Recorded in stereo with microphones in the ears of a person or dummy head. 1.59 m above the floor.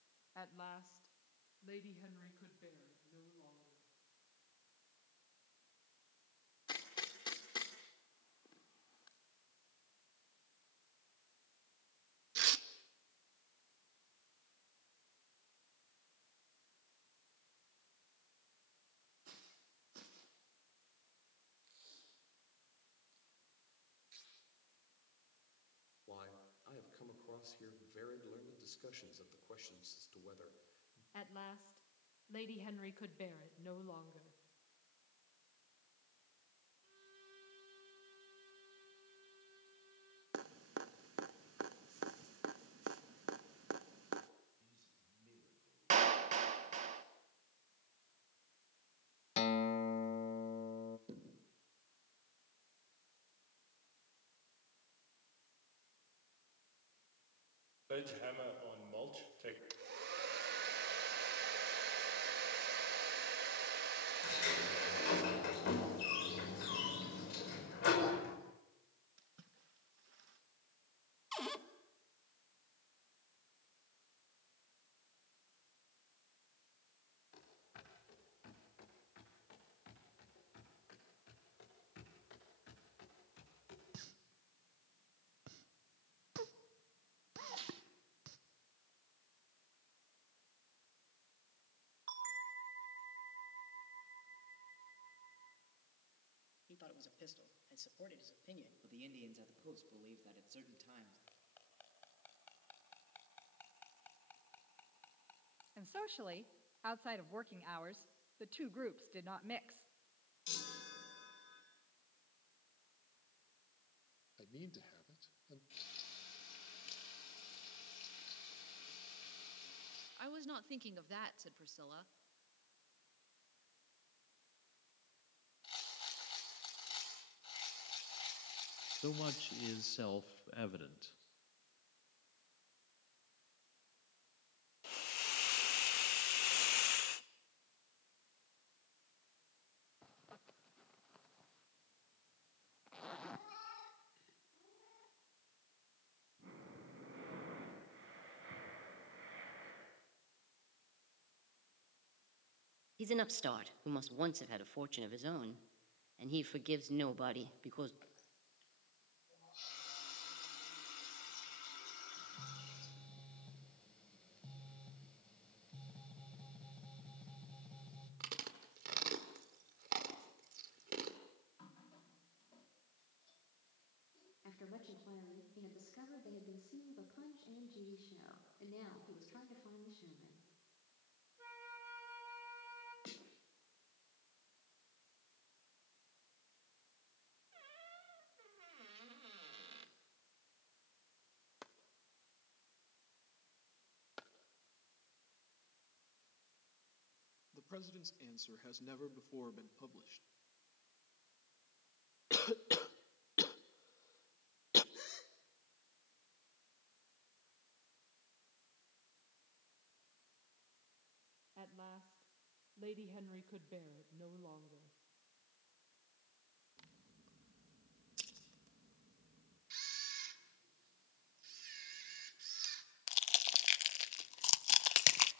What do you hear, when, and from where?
0.3 s a woman speaking: 15° left (ahead or behind), 1.2 m; by 3.9 s 65° left (ahead or behind), 5.5 m
6.7 s a gunshot: 30° left (ahead or behind), 2.5 m
12.3 s tearing paper: 75° right (ahead or behind), 0.9 m
19.2 s footsteps: 55° right (ahead or behind), 3.5 m; by 20.4 s 60° right (ahead or behind), 4 m
21.6 s tape being pulled: 55° right (ahead or behind), 9.5 m
26.1 s a man speaking: 65° left (ahead or behind), 4.5 m
31.1 s a woman speaking: 45° left (ahead or behind), 1.8 m
36.8 s a violin: 55° right (ahead or behind), 4.5 m
40.3 s dripping: 80° right, 0.8 m
44.6 s a man speaking: 50° right (ahead or behind), 6 m
45.9 s a clap: 45° right (ahead or behind), 1.3 m
49.4 s a guitar: 40° left (ahead or behind), 0.7 m
51.1 s a thud: 40° right (ahead or behind), 3 m
57.9 s hammering: 55° right (ahead or behind), 5 m
59.7 s a hair dryer: 60° right (ahead or behind), 1.4 m
64.2 s a sliding door: 65° left (ahead or behind), 6 m
69.2 s a splash: 75° right (ahead or behind), 2.0 m
71.3 s a cupboard door: centre (ahead or behind), 1.6 m
77.3 s running footsteps: 55° left (ahead or behind), 8.5 m; by 83.8 s 75° left (ahead or behind), 9 m
83.9 s a pop: 80° right, 0.9 m
87.4 s a crack: 35° right (ahead or behind), 1.7 m
92.1 s a bell: 65° right (ahead or behind), 1.9 m
96.7 s a man speaking: 55° left (ahead or behind), 3 m
98.8 s a man speaking: 45° right (ahead or behind), 3 m
101.3 s cutlery clinking: 15° left (ahead or behind), 5 m
105.8 s a woman speaking: 10° right (ahead or behind), 0.6 m
110.5 s a chime: 75° left (ahead or behind), 5 m
114.4 s a man speaking: 30° left (ahead or behind), 1.5 m
115.7 s frying: 40° left (ahead or behind), 10 m
120.2 s a woman speaking: 75° right (ahead or behind), 0.7 m
125.6 s a rattle: 35° left (ahead or behind), 7 m
129.0 s a man speaking: 85° left, 0.7 m
134.8 s a hiss: 60° left (ahead or behind), 0.5 m
140.0 s a zipper: 5° left (ahead or behind), 0.7 m
143.3 s a cat meowing: 55° left (ahead or behind), 2.5 m
146.4 s breathing: 75° right (ahead or behind), 7.5 m
153.0 s a woman speaking: 50° right (ahead or behind), 0.8 m
158.0 s a running tap: 55° left (ahead or behind), 5.5 m
162.2 s a phone buzzing: 5° left (ahead or behind), 5 m
168.2 s chewing: 50° right (ahead or behind), 2 m
171.6 s a running tap: 30° left (ahead or behind), 2.5 m
174.4 s a woman speaking: 80° left, 4 m
181.4 s a flute: 15° right (ahead or behind), 3.5 m
183.1 s a snare drum: 70° left (ahead or behind), 4 m
187.5 s a squeak: 35° right (ahead or behind), 1.4 m
191.6 s chopping: centre (ahead or behind), 1.1 m
197.5 s a man speaking: 20° left (ahead or behind), 1.5 m
202.3 s a cough: 20° left (ahead or behind), 0.7 m
204.9 s a gasp: 75° left (ahead or behind), 1.4 m
211.6 s a woman speaking: 40° right (ahead or behind), 1.0 m
216.8 s scissors: 45° right (ahead or behind), 1.6 m
219.7 s a camera shutter: 55° right (ahead or behind), 2 m
223.1 s crushing: 45° left (ahead or behind), 0.7 m